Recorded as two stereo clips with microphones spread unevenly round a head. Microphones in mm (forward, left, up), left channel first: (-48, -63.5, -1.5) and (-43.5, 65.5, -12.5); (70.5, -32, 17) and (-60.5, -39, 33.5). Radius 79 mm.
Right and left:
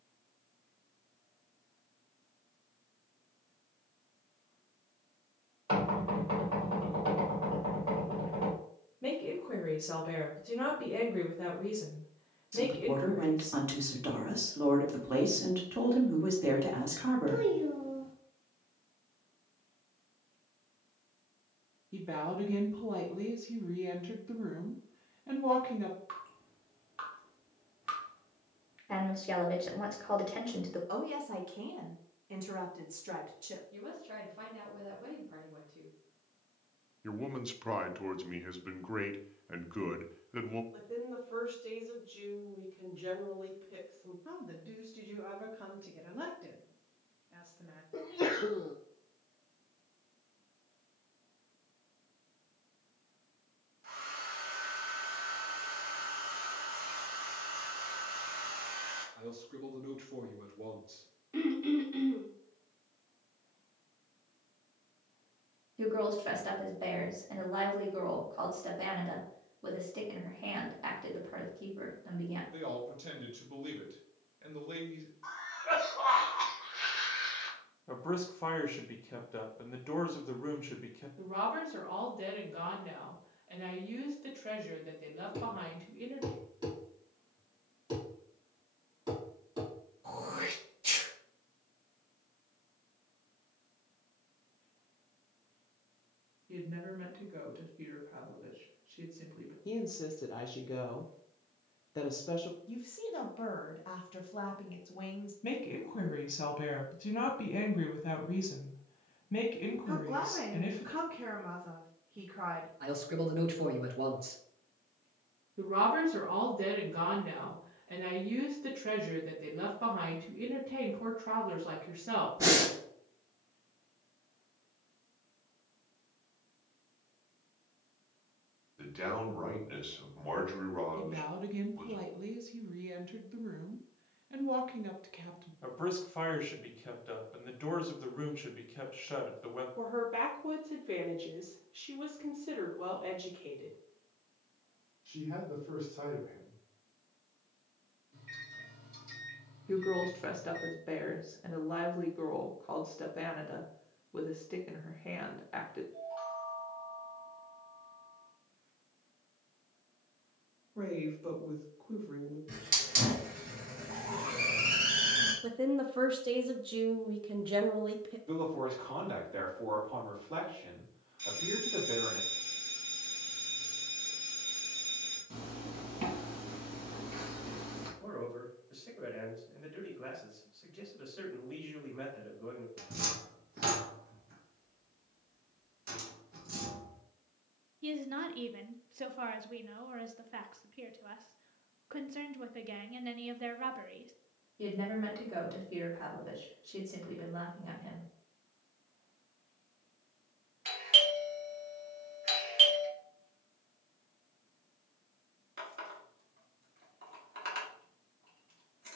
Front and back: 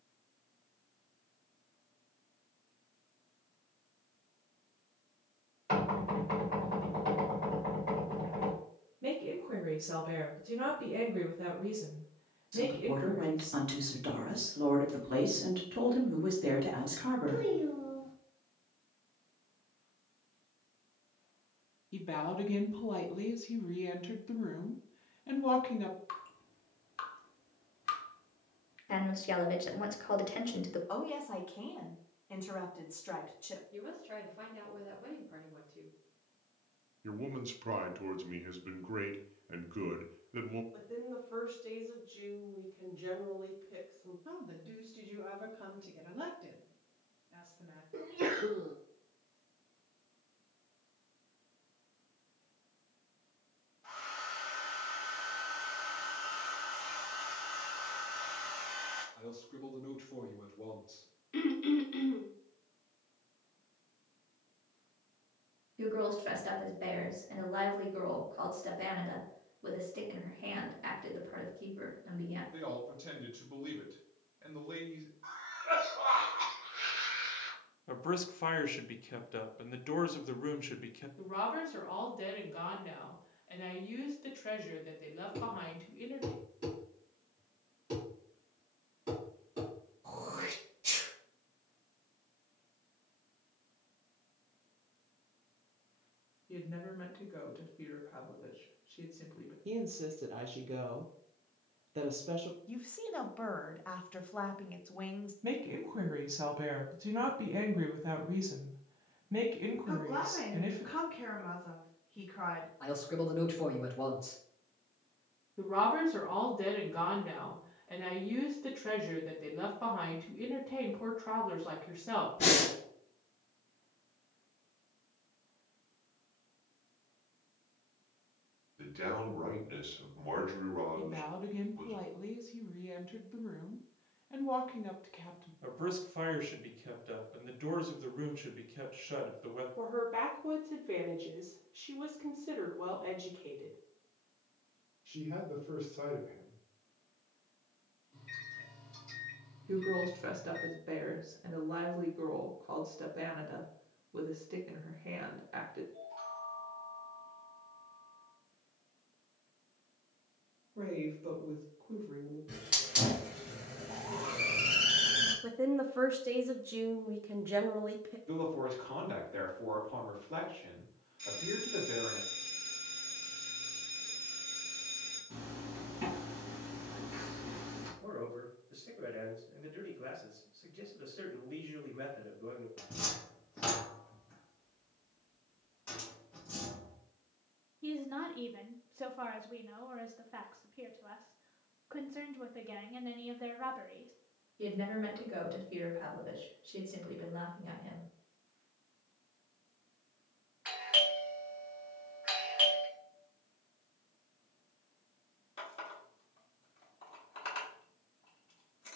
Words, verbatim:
Make inquiries, Albert, but do not be angry without reason. Make the porter inquiries. went unto Sir Daras, lord of the place, and told him who was there to ask harbour. He bowed again politely as he re-entered the room, and walking up... Admiral Styalovich at once called attention to the... Oh yes, I can, interrupted Striped Chip. You must try to find out where that wedding party went to. Your woman's pride towards me has been great and good. That wo- Within the first days of June, we can generally pick some... How the deuce did you ever come to get elected? Asked the man. I'll scribble the note for you at once. Two girls dressed up as bears, and a lively girl called Stepanida, with a stick in her hand, acted the part of keeper, and began. They all pretended to believe it, and the ladies... A brisk fire should be kept up, and the doors of the room should be kept... The robbers are all dead and gone now, and I used the treasure that they left behind to entertain... He had never meant to go to Fyodor Pavlovich. She had simply been... He insisted I should go. That a special... You've seen a bird after flapping its wings. Make inquiries, Albert, but do not be angry without reason. Make inquiries, How glad I am and if... Come, Karamazov, he cried. I'll scribble the note for you at once. The robbers are all dead and gone now, and I used the treasure that they left behind to entertain poor travelers like yourself. The downrightness of Marjorie Rogers. He bowed again politely as he re-entered the room, and walking up to Captain... A brisk fire should be kept up, and the doors of the room should be kept shut if the weather... For her backwoods advantages, she was considered well educated. She had the first sight of him. Two girls dressed up as bears, and a lively girl called Stepanida, with a stick in her hand, acted... Brave, but with quivering lips. Within the first days of June, we can generally pick... Villefort's conduct, therefore, upon reflection, appeared to the Baron... Moreover, the cigarette ends and the dirty glasses suggested a certain leisurely method of going with... He is not even, so far as we know or as the facts appear to us, concerned with the gang in any of their robberies. He had never meant to go to Fyodor Pavlovich. She had simply been laughing at him.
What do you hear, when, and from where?
5.7 s knocking: 135° left, 2.5 m
9.0 s a woman speaking: 175° right, 1.2 m
12.5 s a woman speaking: 160° left, 1.9 m
17.3 s a child speaking: 130° left, 0.6 m
21.9 s a woman speaking: 15° left, 0.6 m
26.1 s dripping: 5° left, 0.9 m
28.9 s a woman speaking: 5° right, 0.9 m
30.9 s a woman speaking: 75° left, 1.2 m
33.7 s a woman speaking: 130° left, 1.5 m
37.0 s a man speaking: 165° left, 0.6 m
40.7 s a woman speaking: 125° left, 2.5 m
44.2 s a woman speaking: 150° left, 0.7 m
47.9 s a sneeze: 155° right, 0.5 m
53.8 s a hair dryer: 85° left, 1.0 m
59.1 s a man speaking: 70° left, 1.1 m
61.3 s throat clearing: 15° left, 0.8 m
65.8 s a woman speaking: 145° left, 2 m
72.5 s a man speaking: 115° left, 1.4 m
75.2 s a cough: straight behind, 1.3 m
77.9 s a man speaking: 15° right, 0.6 m
81.2 s a woman speaking: 35° left, 1.2 m
85.3 s a thud: 140° left, 2.5 m
90.0 s throat clearing: 135° left, 2.5 m
96.5 s a woman speaking: 70° left, 1.3 m
99.7 s a woman speaking: 150° right, 0.5 m
102.7 s a woman speaking: 60° right, 0.7 m
105.4 s a woman speaking: 125° right, 0.7 m
109.9 s a woman speaking: 85° left, 1.7 m
112.8 s a man speaking: 75° left, 1.0 m
115.6 s a woman speaking: 95° left, 1.0 m
122.4 s breathing: 25° left, 0.8 m
128.8 s a man speaking: 170° left, 2.5 m
131.0 s a woman speaking: 80° left, 0.7 m
135.6 s a man speaking: 170° right, 1.4 m
139.8 s a woman speaking: 130° left, 2 m
145.1 s a man speaking: 140° left, 3 m
148.1 s a microwave: 85° left, 2.0 m
149.7 s a woman speaking: 175° right, 0.7 m
155.9 s a chime: 170° left, 2.5 m
160.8 s a woman speaking: 165° left, 1.8 m
162.5 s a hiss: 100° left, 1.7 m
165.4 s a woman speaking: 110° left, 0.5 m
168.3 s a man speaking: 140° left, 2.5 m
171.2 s a bell: 145° left, 2.5 m
175.3 s a zipper: 125° left, 2.0 m
178.0 s a man speaking: 175° left, 2 m
182.8 s a cupboard door: 85° left, 1.0 m
187.8 s a woman speaking: 105° left, 0.5 m
194.6 s a woman speaking: 150° left, 2.5 m
200.7 s a doorbell: 100° left, 1.3 m
205.6 s a running tap: 60° left, 1.2 m